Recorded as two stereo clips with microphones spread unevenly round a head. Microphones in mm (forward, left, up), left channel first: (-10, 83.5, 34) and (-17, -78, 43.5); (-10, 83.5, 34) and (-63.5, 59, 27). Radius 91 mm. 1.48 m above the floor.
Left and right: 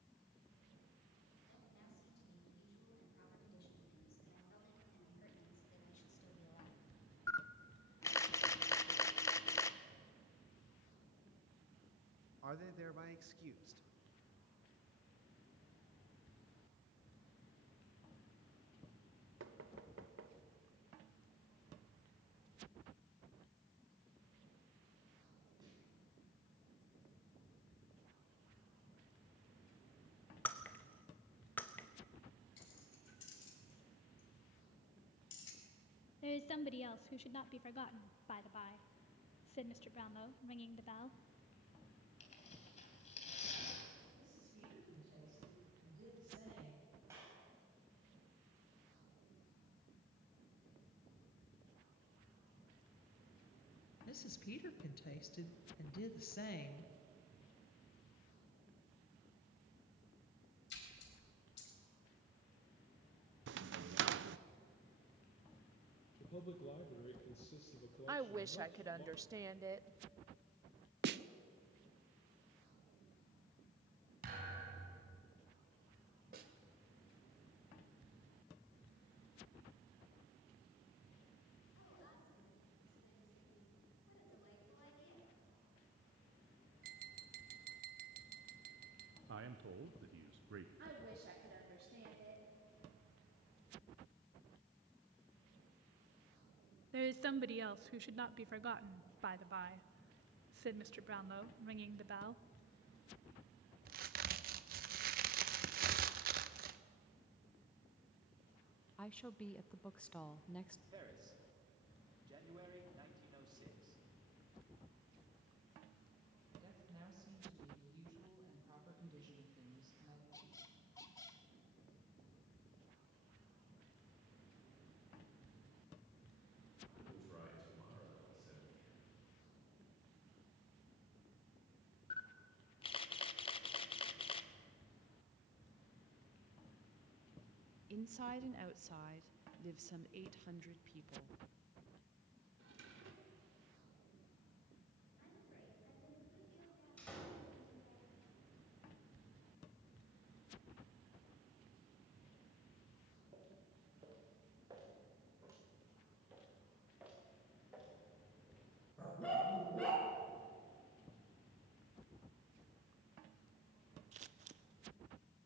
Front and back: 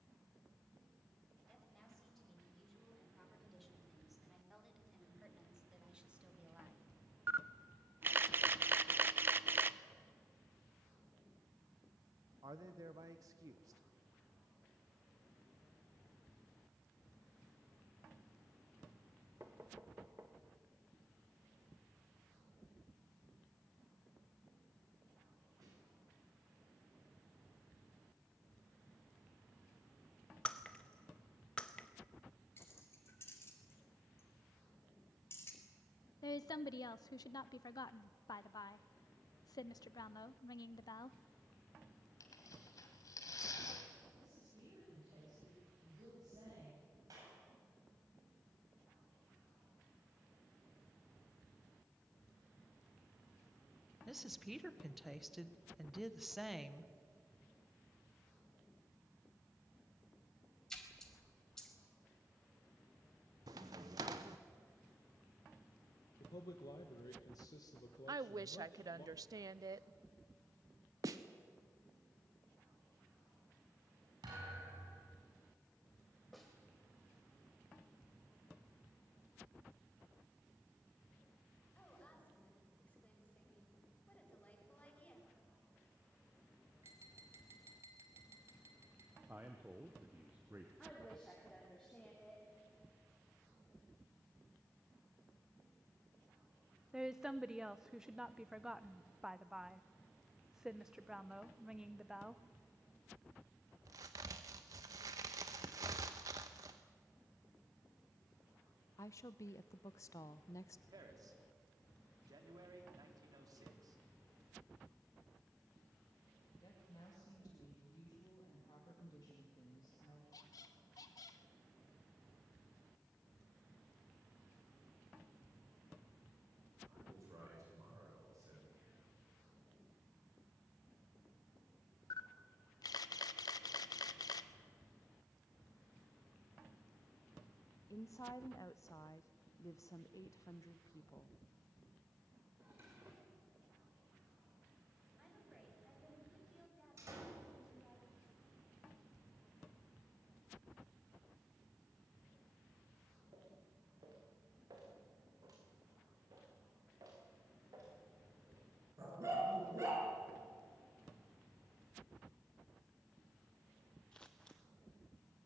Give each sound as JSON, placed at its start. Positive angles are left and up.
{"t": 1.5, "sound": "a woman speaking", "azimuth_deg": 110, "distance_m": 10.0}
{"t": 7.3, "sound": "a camera shutter", "azimuth_deg": 160, "distance_m": 0.6}
{"t": 12.4, "sound": "a man speaking", "azimuth_deg": -110, "distance_m": 1.0}
{"t": 19.4, "sound": "knocking", "azimuth_deg": -80, "distance_m": 1.1}
{"t": 25.6, "sound": "a snare drum", "azimuth_deg": -160, "distance_m": 8.0}
{"t": 30.4, "sound": "breaking glass", "azimuth_deg": 15, "distance_m": 0.7}
{"t": 32.6, "sound": "keys jangling", "azimuth_deg": 70, "distance_m": 4.0}
{"t": 36.2, "sound": "a woman speaking", "azimuth_deg": 35, "distance_m": 0.5}
{"t": 42.2, "sound": "tearing paper", "azimuth_deg": 35, "distance_m": 3.0}
{"t": 44.1, "sound": "a woman speaking", "azimuth_deg": -130, "distance_m": 9.0}
{"t": 47.1, "sound": "a clap", "azimuth_deg": -165, "distance_m": 9.5}
{"t": 54.1, "sound": "a woman speaking", "azimuth_deg": 120, "distance_m": 1.4}
{"t": 60.7, "sound": "a splash", "azimuth_deg": 105, "distance_m": 5.0}
{"t": 63.5, "sound": "a crack", "azimuth_deg": -105, "distance_m": 0.7}
{"t": 66.2, "sound": "a man speaking", "azimuth_deg": 30, "distance_m": 1.5}
{"t": 68.1, "sound": "a woman speaking", "azimuth_deg": -165, "distance_m": 0.6}
{"t": 71.0, "sound": "a snare drum", "azimuth_deg": -115, "distance_m": 0.8}
{"t": 74.2, "sound": "a thud", "azimuth_deg": -125, "distance_m": 6.5}
{"t": 76.3, "sound": "a snare drum", "azimuth_deg": -60, "distance_m": 2.0}
{"t": 81.8, "sound": "a woman speaking", "azimuth_deg": 90, "distance_m": 8.5}
{"t": 86.8, "sound": "tapping", "azimuth_deg": -90, "distance_m": 1.1}
{"t": 89.3, "sound": "a man speaking", "azimuth_deg": -80, "distance_m": 0.9}
{"t": 90.8, "sound": "a woman speaking", "azimuth_deg": -60, "distance_m": 3.5}
{"t": 96.9, "sound": "a woman speaking", "azimuth_deg": -65, "distance_m": 0.6}
{"t": 103.8, "sound": "a crack", "azimuth_deg": -105, "distance_m": 0.8}
{"t": 109.0, "sound": "a woman speaking", "azimuth_deg": 5, "distance_m": 0.6}
{"t": 110.9, "sound": "a man speaking", "azimuth_deg": -155, "distance_m": 3.5}
{"t": 116.6, "sound": "a woman speaking", "azimuth_deg": -25, "distance_m": 2.5}
{"t": 120.3, "sound": "a squeak", "azimuth_deg": 15, "distance_m": 0.9}
{"t": 126.9, "sound": "a man speaking", "azimuth_deg": 175, "distance_m": 8.0}
{"t": 132.1, "sound": "a camera shutter", "azimuth_deg": 30, "distance_m": 0.9}
{"t": 137.9, "sound": "a woman speaking", "azimuth_deg": -45, "distance_m": 0.5}
{"t": 142.6, "sound": "a drawer", "azimuth_deg": -75, "distance_m": 2.5}
{"t": 145.2, "sound": "a woman speaking", "azimuth_deg": 130, "distance_m": 9.0}
{"t": 147.0, "sound": "a door slam", "azimuth_deg": 170, "distance_m": 6.0}
{"t": 153.3, "sound": "footsteps", "azimuth_deg": -145, "distance_m": 5.0}
{"t": 159.0, "sound": "a dog barking", "azimuth_deg": 170, "distance_m": 8.0}
{"t": 164.1, "sound": "scissors", "azimuth_deg": -50, "distance_m": 0.5}